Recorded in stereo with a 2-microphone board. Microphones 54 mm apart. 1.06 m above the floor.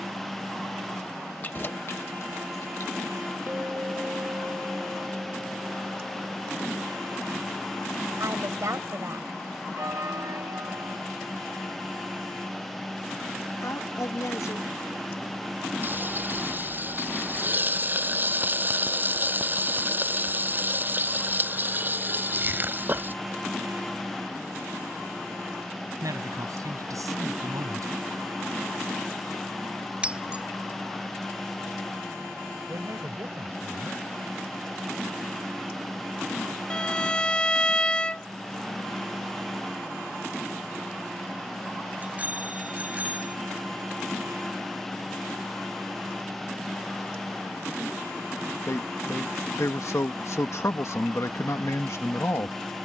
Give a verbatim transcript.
I looked out for that. Ah, amazing. Never become safe to see at the moment. There was a difference. They, they, they were so, so troublesome that I could not manage them at all.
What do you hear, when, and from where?
1.4 s keys jangling: 30° left (ahead or behind); by 3.2 s 70° left (ahead or behind)
3.5 s a clink: 35° right (ahead or behind)
8.2 s a woman speaking: 65° right (ahead or behind)
9.8 s a bell: 70° right (ahead or behind)
13.6 s a woman speaking: 75° left (ahead or behind)
15.8 s frying: 35° right (ahead or behind)
22.4 s crushing: 40° right (ahead or behind)
26.0 s a man speaking: 85° right
30.0 s breaking glass: 20° right (ahead or behind)
32.7 s a man speaking: 55° right (ahead or behind)
36.7 s a violin: 20° left (ahead or behind)
42.0 s a bicycle bell: 30° right (ahead or behind)
48.7 s a man speaking: 60° left (ahead or behind)